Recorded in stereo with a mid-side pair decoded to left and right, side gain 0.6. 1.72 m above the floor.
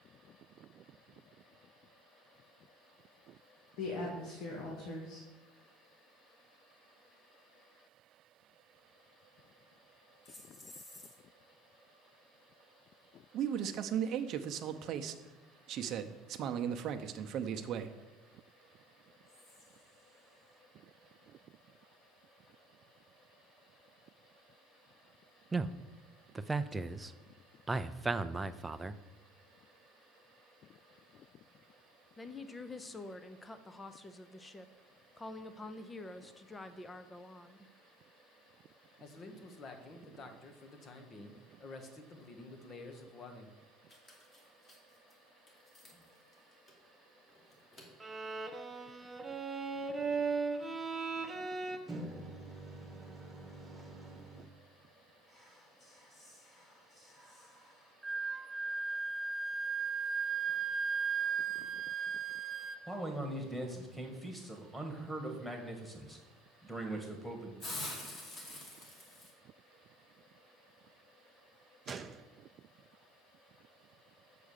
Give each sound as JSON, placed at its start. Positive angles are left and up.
{"t": 3.8, "sound": "a woman speaking", "azimuth_deg": 70, "distance_m": 1.7}
{"t": 10.2, "sound": "keys jangling", "azimuth_deg": 35, "distance_m": 2.5}
{"t": 13.3, "sound": "a man speaking", "azimuth_deg": -50, "distance_m": 0.8}
{"t": 19.3, "sound": "whispering", "azimuth_deg": 45, "distance_m": 2.5}
{"t": 25.5, "sound": "a man speaking", "azimuth_deg": -10, "distance_m": 0.5}
{"t": 32.2, "sound": "a woman speaking", "azimuth_deg": 20, "distance_m": 0.7}
{"t": 39.0, "sound": "a man speaking", "azimuth_deg": 45, "distance_m": 1.3}
{"t": 43.9, "sound": "a squeak", "azimuth_deg": 35, "distance_m": 2.5}
{"t": 48.0, "sound": "a violin", "azimuth_deg": -15, "distance_m": 0.9}
{"t": 51.9, "sound": "a microwave", "azimuth_deg": 0, "distance_m": 1.5}
{"t": 55.3, "sound": "whispering", "azimuth_deg": 25, "distance_m": 2.5}
{"t": 58.0, "sound": "a flute", "azimuth_deg": -5, "distance_m": 0.6}
{"t": 62.9, "sound": "a man speaking", "azimuth_deg": 5, "distance_m": 1.9}
{"t": 67.6, "sound": "a hiss", "azimuth_deg": 45, "distance_m": 2.5}
{"t": 71.9, "sound": "a gunshot", "azimuth_deg": -30, "distance_m": 0.6}